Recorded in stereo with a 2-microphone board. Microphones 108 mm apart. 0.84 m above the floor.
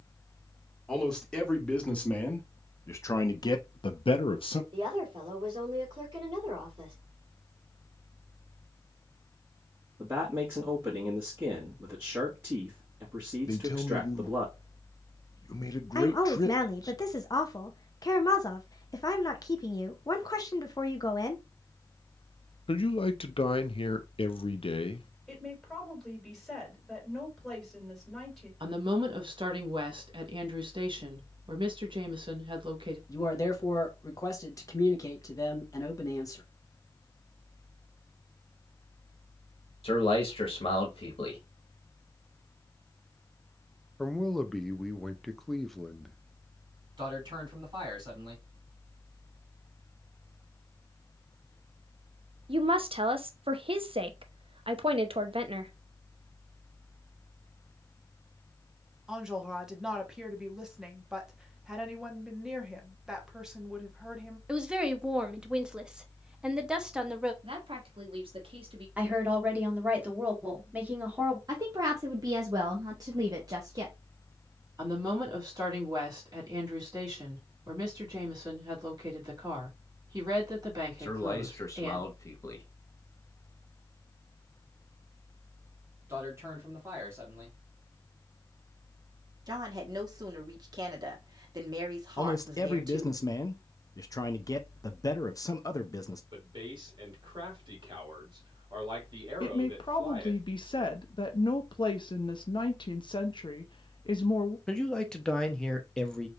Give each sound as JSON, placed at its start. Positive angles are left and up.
{"t": 0.9, "sound": "a man speaking", "side_deg": 5, "distance_m": 2.0}
{"t": 4.7, "sound": "a woman speaking", "side_deg": -45, "distance_m": 2.0}
{"t": 10.0, "sound": "a man speaking", "side_deg": -25, "distance_m": 1.5}
{"t": 13.5, "sound": "a man speaking", "side_deg": 35, "distance_m": 0.7}
{"t": 15.9, "sound": "a woman speaking", "side_deg": 35, "distance_m": 0.7}
{"t": 22.7, "sound": "a man speaking", "side_deg": 55, "distance_m": 0.6}
{"t": 25.3, "sound": "a woman speaking", "side_deg": 0, "distance_m": 2.5}
{"t": 28.6, "sound": "a woman speaking", "side_deg": -50, "distance_m": 1.1}
{"t": 33.1, "sound": "a man speaking", "side_deg": 30, "distance_m": 1.1}
{"t": 39.8, "sound": "a man speaking", "side_deg": 60, "distance_m": 1.4}
{"t": 44.0, "sound": "a man speaking", "side_deg": 0, "distance_m": 0.5}
{"t": 47.0, "sound": "a man speaking", "side_deg": -40, "distance_m": 3.0}
{"t": 52.5, "sound": "a woman speaking", "side_deg": -55, "distance_m": 0.7}
{"t": 59.1, "sound": "a woman speaking", "side_deg": -5, "distance_m": 1.2}
{"t": 64.5, "sound": "a woman speaking", "side_deg": -10, "distance_m": 0.9}
{"t": 67.4, "sound": "a woman speaking", "side_deg": -55, "distance_m": 1.3}
{"t": 69.0, "sound": "a woman speaking", "side_deg": -15, "distance_m": 1.8}
{"t": 71.5, "sound": "a woman speaking", "side_deg": -35, "distance_m": 0.9}
{"t": 74.8, "sound": "a woman speaking", "side_deg": -30, "distance_m": 2.0}
{"t": 81.0, "sound": "a man speaking", "side_deg": 30, "distance_m": 1.2}
{"t": 86.1, "sound": "a man speaking", "side_deg": -25, "distance_m": 1.6}
{"t": 89.5, "sound": "a woman speaking", "side_deg": -40, "distance_m": 1.4}
{"t": 92.2, "sound": "a man speaking", "side_deg": 35, "distance_m": 0.5}
{"t": 96.3, "sound": "a man speaking", "side_deg": -45, "distance_m": 2.0}
{"t": 99.4, "sound": "a woman speaking", "side_deg": 45, "distance_m": 0.9}
{"t": 104.7, "sound": "a man speaking", "side_deg": 5, "distance_m": 0.7}